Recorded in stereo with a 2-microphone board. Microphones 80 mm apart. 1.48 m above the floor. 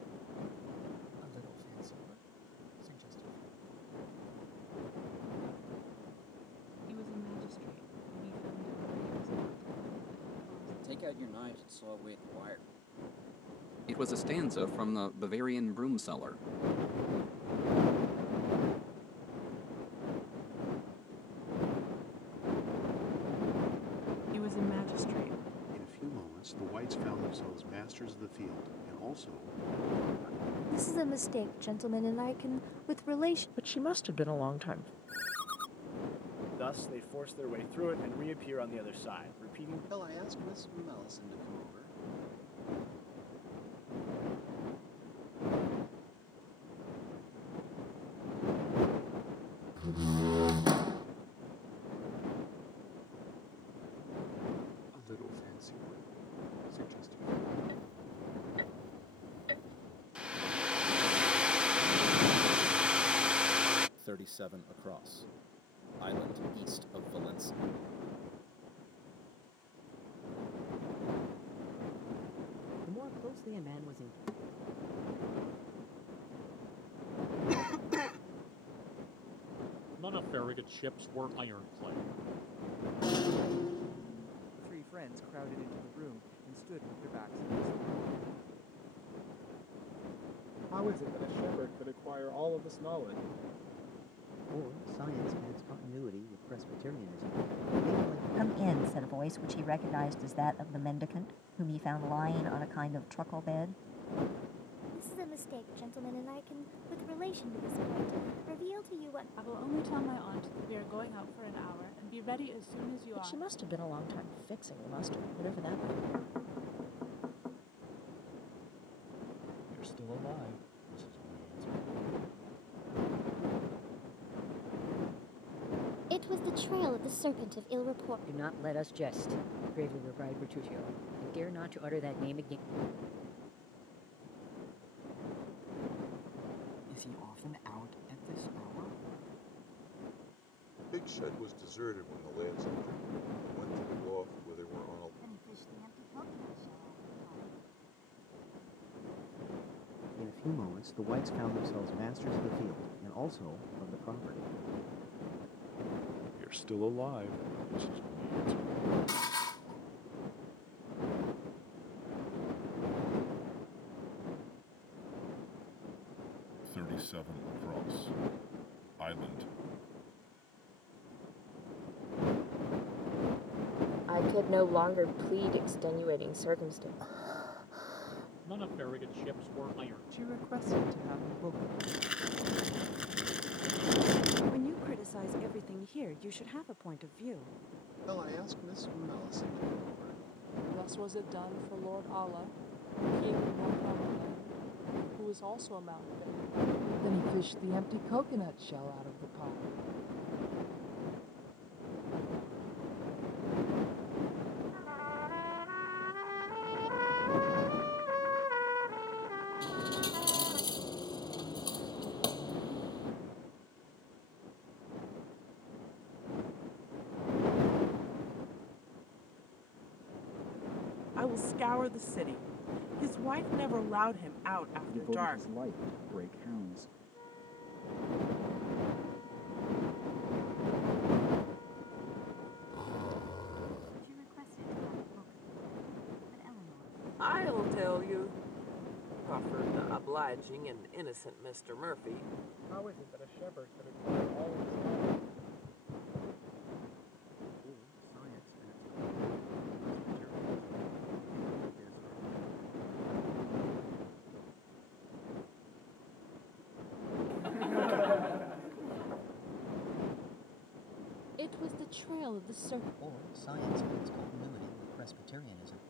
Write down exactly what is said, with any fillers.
A little fancy, but suggestive. He was a magistrate, and he found out that he was about to come. Take out your knives and saw away at the wire. It was a stanza from the Bavarian Broom Cellar. He was a magistrate. In a few moments, the whites found themselves masters of the field, and also... This is a mistake, gentlemen, and I can, with relation... But she must have been a long time. Thus, they force their way through it and reappear on the other side, repeating... Well, I asked Miss Mellison to come over. A little fancy word, suggestive. thirty-seven across. Island east of Valencia. The more closely a man was in. None of Farragut's ships were ironclad. The three friends crowded into the room and stood with their backs against the wall. How is it that a shepherd could acquire all of this knowledge? Or science and its continuity with Presbyterianism. Come in, said a voice which he recognized as that of the mendicant, whom he found lying on a kind of truckle bed. This is a mistake, gentlemen, and I can, with relation to this point, reveal to you what... I will only tell my aunt that we are going out for an hour, and be ready as soon as you but are. She must have been a long time fixing the mustard, whatever that meant. You're still alive, Missus Lee answered. It was the trail of the serpent of ill report. Do not let us jest, gravely replied Bertuccio, and dare not to utter that name again. Is he often out at this hour? Big Shed was deserted when the lads entered. They went to the loft where they were on a... And fished the empty coconut shell all the time. In a few moments, the whites found themselves masters of the field, and also of the property. You're still alive, Missus Lee. thirty-seven across. Island. I could no longer plead extenuating circumstance. None of Farragut's ships were iron. She requested to have the book. When you criticize everything here, you should have a point of view. Well, I asked Miss Mellison to come over. Thus was it done for Lord Allah, King of Northumberland, who was also a mountebank. Then he fished the empty coconut shell out of the pot. I will scour the city. His wife never allowed him out after he dark. His life to break hounds. She requested to have a book, but Eleanor. I'll tell you, offered the obliging and innocent Mister Murphy. How is it that a shepherd could acquire all of his knowledge? It was the trail of the serpent. Or science and its continuity with Presbyterianism.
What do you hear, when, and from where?
1.2 s a man speaking: 55° right (ahead or behind)
6.9 s a woman speaking: 5° left (ahead or behind)
10.8 s a man speaking: 80° right
13.9 s a man speaking: centre (ahead or behind)
24.3 s a woman speaking: 30° left (ahead or behind)
25.7 s a man speaking: 5° right (ahead or behind)
30.7 s a woman speaking: 35° left (ahead or behind)
33.6 s a woman speaking: 20° left (ahead or behind)
35.1 s a ringtone: 25° left (ahead or behind)
36.6 s a man speaking: 20° left (ahead or behind)
39.9 s a man speaking: 70° right (ahead or behind)
49.8 s a door slam: 65° right (ahead or behind)
54.9 s a man speaking: 50° left (ahead or behind)
57.7 s ticking: 85° right
60.1 s a hair dryer: 15° right (ahead or behind)
64.0 s a man speaking: 65° right (ahead or behind)
72.9 s a man speaking: 45° right (ahead or behind)
74.3 s a thud: centre (ahead or behind)
77.5 s a cough: 15° right (ahead or behind)
80.0 s a man speaking: 75° right (ahead or behind)
83.0 s a rattle: 65° left (ahead or behind)
84.6 s a woman speaking: 30° right (ahead or behind)
90.7 s a man speaking: 60° right (ahead or behind)
94.5 s a man speaking: 45° right (ahead or behind)
98.4 s a woman speaking: centre (ahead or behind)
105.0 s a woman speaking: 25° left (ahead or behind)
109.4 s a woman speaking: 70° left (ahead or behind)
113.2 s a woman speaking: 70° left (ahead or behind)
116.1 s knocking: 5° right (ahead or behind)
119.7 s a man speaking: 5° left (ahead or behind)
126.1 s a woman speaking: 75° right (ahead or behind)
128.3 s a man speaking: 10° right (ahead or behind)
136.9 s a man speaking: 20° left (ahead or behind)
140.8 s a man speaking: 50° left (ahead or behind)
145.2 s a woman speaking: 45° right (ahead or behind)
150.2 s a man speaking: 45° left (ahead or behind)
156.4 s a man speaking: 20° right (ahead or behind)
159.1 s dishes clattering: 65° left (ahead or behind)
166.7 s a man speaking: 15° right (ahead or behind)
174.1 s a woman speaking: 75° right (ahead or behind)
177.0 s breathing: 50° right (ahead or behind)
178.4 s a man speaking: 5° left (ahead or behind)
180.1 s a woman speaking: 50° right (ahead or behind)
181.8 s crumpling: 10° right (ahead or behind)
184.5 s a woman speaking: 15° left (ahead or behind)
188.1 s a man speaking: 65° right (ahead or behind)
190.7 s a woman speaking: 80° right
197.0 s a woman speaking: 75° right (ahead or behind)
204.7 s a trumpet: 55° right (ahead or behind)
209.6 s a dropped coin: 60° left (ahead or behind)
221.2 s a woman speaking: 30° right (ahead or behind)
224.9 s a man speaking: 35° right (ahead or behind)
227.1 s a flute: 85° left
232.7 s a zipper: 85° left
234.0 s a woman speaking: 30° right (ahead or behind)
237.2 s a woman speaking: 30° right (ahead or behind)
242.7 s a man speaking: 20° left (ahead or behind)
245.4 s knocking: 55° right (ahead or behind)
247.6 s a man speaking: 30° right (ahead or behind)
257.3 s laughter: 20° right (ahead or behind)
261.4 s a woman speaking: 75° right (ahead or behind)
263.0 s a man speaking: 75° left (ahead or behind)